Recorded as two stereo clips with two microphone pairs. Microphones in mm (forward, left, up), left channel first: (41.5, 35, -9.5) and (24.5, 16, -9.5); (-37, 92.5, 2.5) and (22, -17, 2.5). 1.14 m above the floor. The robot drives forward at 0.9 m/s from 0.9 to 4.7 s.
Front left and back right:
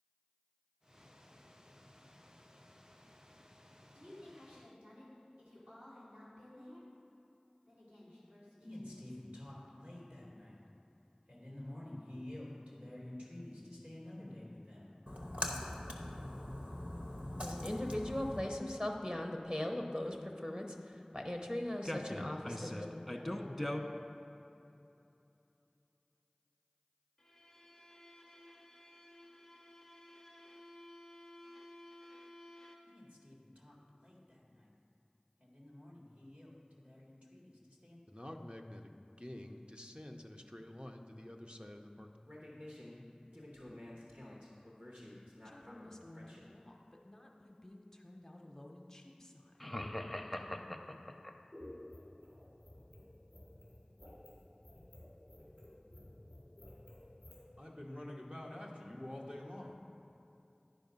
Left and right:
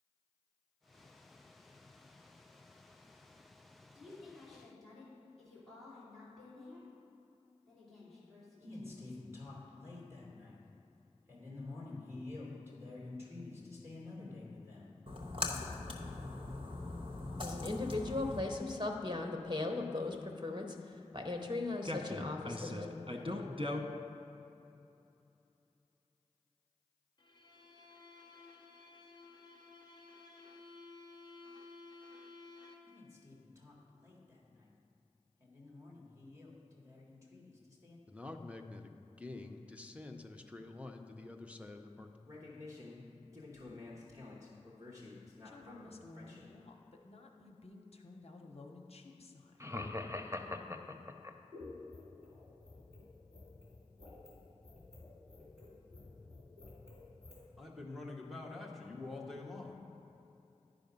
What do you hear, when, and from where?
4.0 s a woman speaking: 145° right, 2 m; by 9.2 s 155° right, 2.5 m
8.6 s a man speaking: 130° right, 3 m
15.1 s a splash: 105° right, 0.7 m
17.4 s a woman speaking: 105° right, 0.8 m
21.9 s a man speaking: 60° right, 0.7 m
27.2 s a violin: 120° left, 0.8 m
32.9 s a man speaking: 130° right, 1.7 m
38.1 s a man speaking: 145° right, 0.5 m
42.3 s a man speaking: 130° right, 1.0 m
45.5 s a woman speaking: 110° left, 0.8 m
49.6 s laughter: 30° right, 0.5 m
51.5 s scissors: 145° right, 3 m
57.6 s a man speaking: 150° right, 1.1 m